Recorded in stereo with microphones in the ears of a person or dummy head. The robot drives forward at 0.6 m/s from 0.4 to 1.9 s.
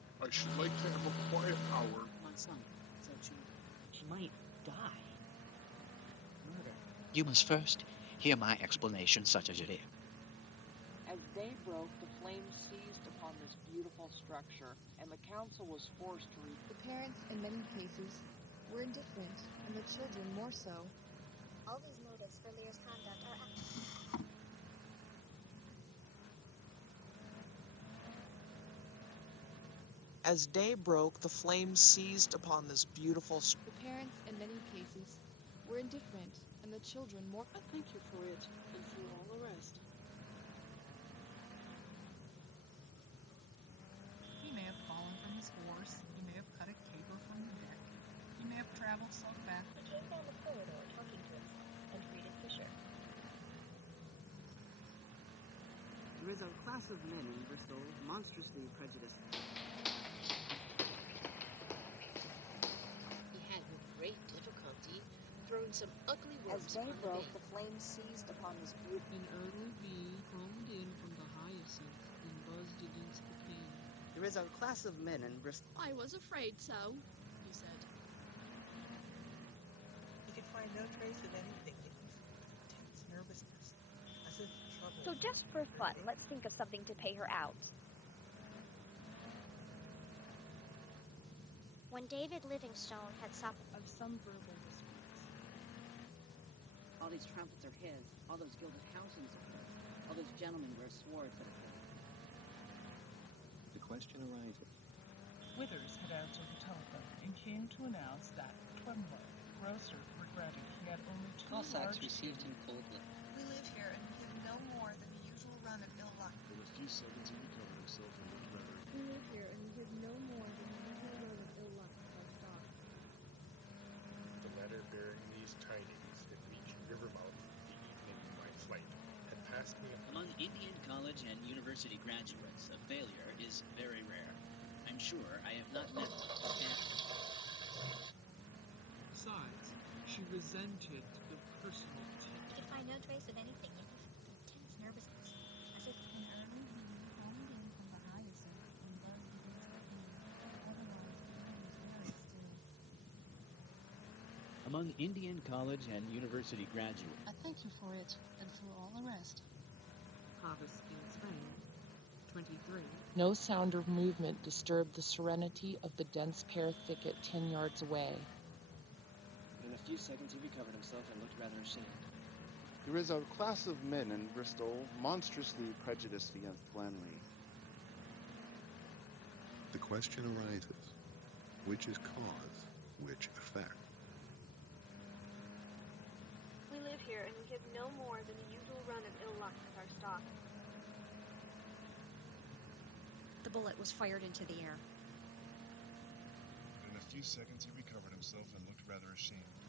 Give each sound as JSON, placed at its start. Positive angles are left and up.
{"t": 0.2, "sound": "a man speaking", "side_deg": 70}
{"t": 2.2, "sound": "a man speaking", "side_deg": 65}
{"t": 3.9, "sound": "a man speaking", "side_deg": -35}
{"t": 7.1, "sound": "a man speaking", "side_deg": 40}
{"t": 11.1, "sound": "a woman speaking", "side_deg": -10}
{"t": 16.7, "sound": "a woman speaking", "side_deg": -20}
{"t": 21.7, "sound": "a woman speaking", "side_deg": -20}
{"t": 23.6, "sound": "a drawer", "side_deg": 80}
{"t": 30.2, "sound": "a woman speaking", "side_deg": 80}
{"t": 33.7, "sound": "a woman speaking", "side_deg": 5}
{"t": 37.5, "sound": "a woman speaking", "side_deg": 35}
{"t": 44.4, "sound": "a woman speaking", "side_deg": -65}
{"t": 49.8, "sound": "a woman speaking", "side_deg": -35}
{"t": 56.2, "sound": "a man speaking", "side_deg": -15}
{"t": 59.3, "sound": "footsteps", "side_deg": 0}
{"t": 63.3, "sound": "a woman speaking", "side_deg": -55}
{"t": 66.5, "sound": "a woman speaking", "side_deg": 20}
{"t": 69.1, "sound": "a woman speaking", "side_deg": 25}
{"t": 74.2, "sound": "a man speaking", "side_deg": 70}
{"t": 75.8, "sound": "a woman speaking", "side_deg": -60}
{"t": 80.3, "sound": "a woman speaking", "side_deg": 65}
{"t": 85.0, "sound": "a woman speaking", "side_deg": 15}
{"t": 91.9, "sound": "a woman speaking", "side_deg": 0}
{"t": 93.7, "sound": "a woman speaking", "side_deg": 35}
{"t": 97.0, "sound": "a woman speaking", "side_deg": -55}
{"t": 103.7, "sound": "a man speaking", "side_deg": -35}
{"t": 105.6, "sound": "a woman speaking", "side_deg": 40}
{"t": 111.5, "sound": "a man speaking", "side_deg": -40}
{"t": 113.3, "sound": "a woman speaking", "side_deg": 80}
{"t": 116.4, "sound": "a man speaking", "side_deg": 30}
{"t": 118.9, "sound": "a woman speaking", "side_deg": -35}
{"t": 124.4, "sound": "a man speaking", "side_deg": -80}
{"t": 130.1, "sound": "a man speaking", "side_deg": 65}
{"t": 135.8, "sound": "a toilet flushing", "side_deg": -30}
{"t": 139.1, "sound": "a woman speaking", "side_deg": -35}
{"t": 142.5, "sound": "a woman speaking", "side_deg": -80}
{"t": 146.1, "sound": "a woman speaking", "side_deg": -70}
{"t": 152.0, "sound": "a whoosh", "side_deg": -65}
{"t": 154.7, "sound": "a man speaking", "side_deg": 30}
{"t": 157.3, "sound": "a woman speaking", "side_deg": -25}
{"t": 160.4, "sound": "a woman speaking", "side_deg": 65}
{"t": 163.2, "sound": "a woman speaking", "side_deg": -30}
{"t": 169.6, "sound": "a man speaking", "side_deg": -30}
{"t": 172.8, "sound": "a man speaking", "side_deg": 15}
{"t": 179.7, "sound": "a man speaking", "side_deg": -60}
{"t": 186.7, "sound": "a woman speaking", "side_deg": 10}
{"t": 193.4, "sound": "a woman speaking", "side_deg": -70}
{"t": 196.8, "sound": "a man speaking", "side_deg": -65}